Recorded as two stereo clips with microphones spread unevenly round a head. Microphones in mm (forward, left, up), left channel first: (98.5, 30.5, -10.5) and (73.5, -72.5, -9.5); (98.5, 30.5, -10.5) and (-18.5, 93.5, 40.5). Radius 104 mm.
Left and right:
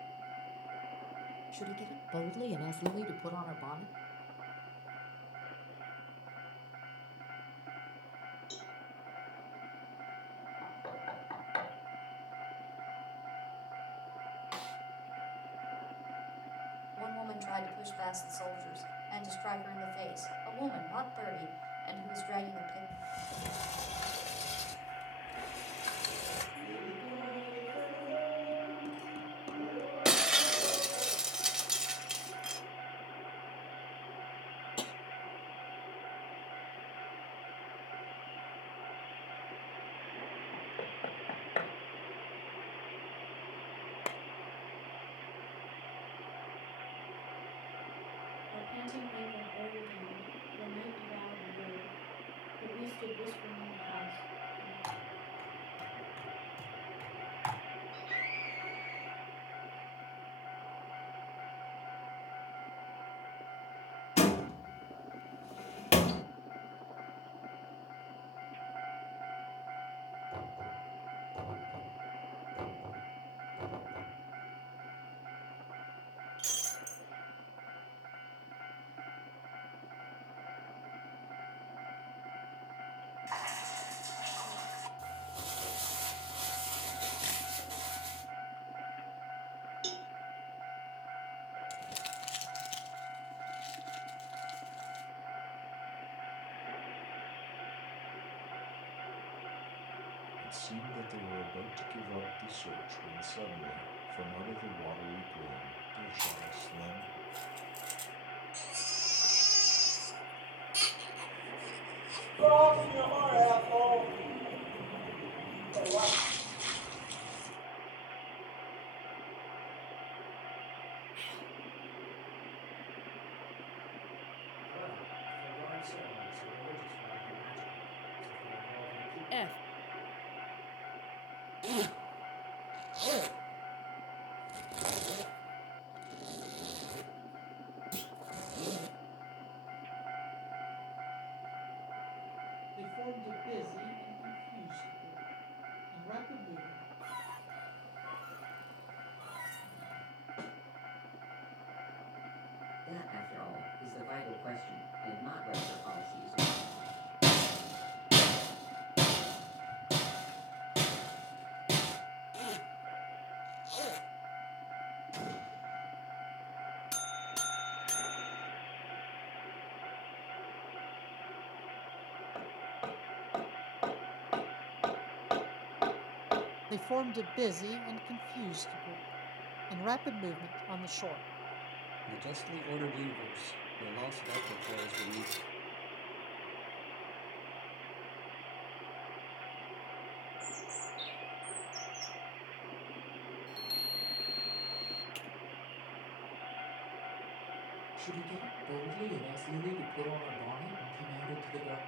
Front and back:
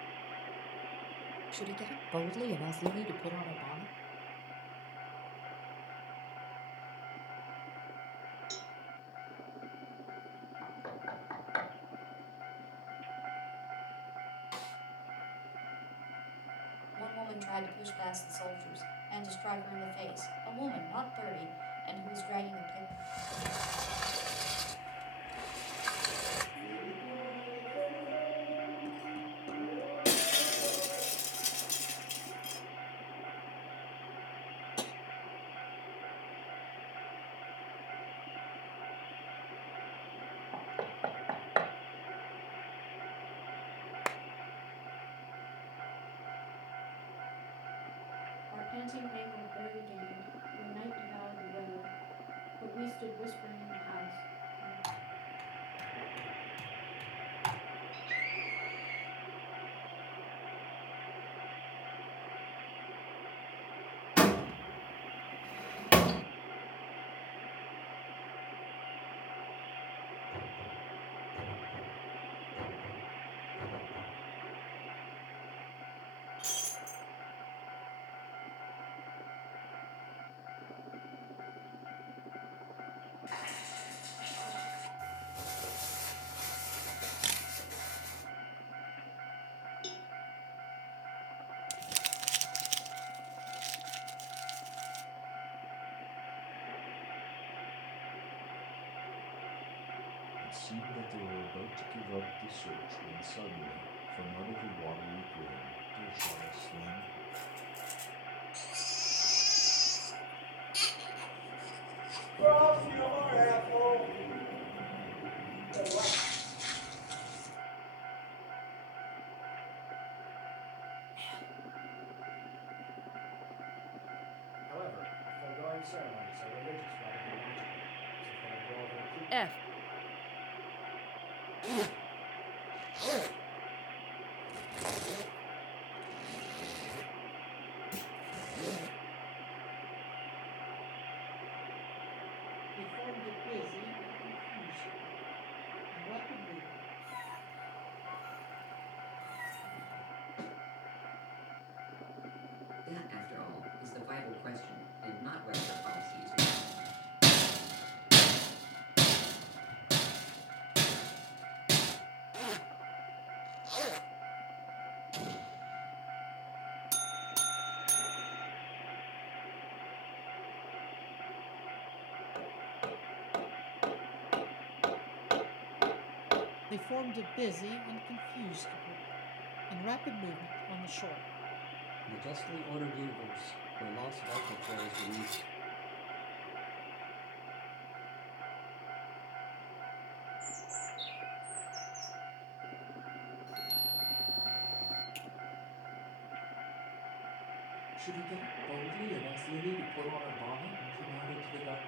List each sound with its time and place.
1.5 s a woman speaking: 100° left, 1.6 m; by 3.9 s straight ahead, 2 m
2.9 s a splash: 135° right, 0.8 m
8.5 s a cowbell: 105° left, 1.9 m
10.6 s knocking: 35° left, 3.5 m
14.5 s a snare drum: 25° right, 2.5 m
17.0 s a woman speaking: 15° left, 5.5 m
22.9 s a sliding door: 60° left, 1.9 m
26.6 s laughter: 75° right, 3 m
30.1 s breaking glass: 30° right, 1.2 m
34.8 s tapping: 40° left, 1.2 m
40.5 s knocking: 105° left, 1.1 m
44.1 s a clap: 75° left, 0.8 m
48.5 s a woman speaking: 135° right, 4 m
54.8 s typing on a keyboard: 175° right, 2.5 m
57.9 s a scream: 170° right, 2.5 m
64.2 s a door slam: 55° left, 1.7 m
70.3 s knocking: 60° right, 4 m
76.4 s breaking glass: 130° right, 5 m
83.3 s dripping: 55° right, 1.6 m
85.0 s crumpling: 70° right, 3.5 m
87.2 s a camera shutter: 120° left, 1.6 m
89.8 s a cowbell: 75° right, 0.8 m
91.7 s crumpling: 135° left, 0.7 m
100.4 s a man speaking: 95° right, 2.5 m
106.2 s chewing: 60° right, 2.5 m
108.5 s a baby crying: 35° right, 4.5 m
112.4 s a shout: 70° right, 1.8 m
115.7 s a splash: 30° right, 3.5 m
121.2 s whispering: 130° right, 1.8 m
124.7 s a man speaking: 125° right, 4.5 m
129.3 s a woman speaking: 65° left, 0.5 m
131.6 s a zipper: 135° right, 0.7 m
137.9 s a clunk: 60° right, 1.7 m
142.8 s a man speaking: 105° right, 3 m
147.0 s a squeak: 55° right, 4 m
150.4 s a snare drum: 35° right, 5 m
152.9 s a man speaking: 175° right, 7.5 m
155.5 s a rattle: 170° right, 3.5 m
162.3 s a zipper: 50° left, 1.0 m
165.1 s an explosion: 175° right, 0.8 m
166.9 s a buzzer: 160° left, 1.1 m
172.3 s hammering: 165° left, 3 m
176.7 s a man speaking: 45° right, 0.8 m
182.1 s a man speaking: 90° right, 1.4 m
184.2 s dishes clattering: 110° right, 5 m
190.4 s a bird: 140° right, 3 m
193.5 s a chime: 30° left, 1.4 m
195.2 s a finger snap: 25° right, 4.5 m
198.0 s a woman speaking: 130° right, 3.5 m